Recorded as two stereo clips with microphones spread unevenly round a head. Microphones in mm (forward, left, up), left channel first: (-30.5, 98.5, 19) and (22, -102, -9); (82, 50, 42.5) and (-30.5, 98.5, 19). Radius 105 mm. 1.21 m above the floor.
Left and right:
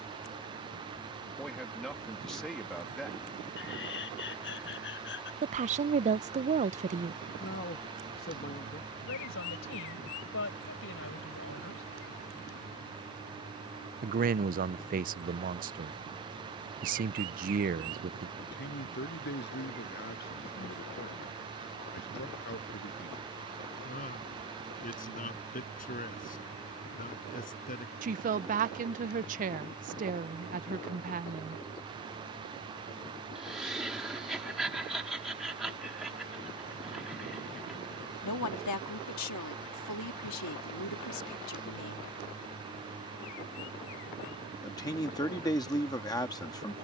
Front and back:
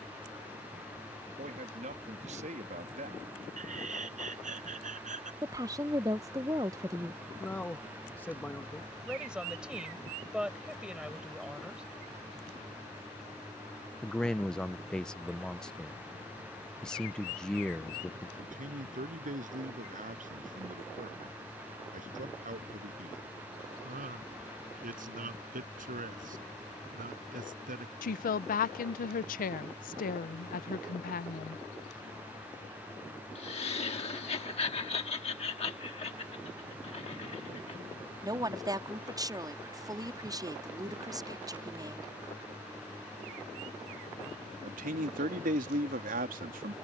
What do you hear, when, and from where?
1.4 s a man speaking: 165° right
3.6 s laughter: 140° left
5.4 s a woman speaking: 135° right
7.4 s a man speaking: 55° left
9.1 s a woman speaking: 70° left
14.0 s a man speaking: 115° right
18.4 s a man speaking: 145° left
23.9 s a man speaking: 155° left
28.0 s a woman speaking: 25° right
33.4 s laughter: 15° left
38.2 s a woman speaking: 95° left
44.6 s a man speaking: 175° left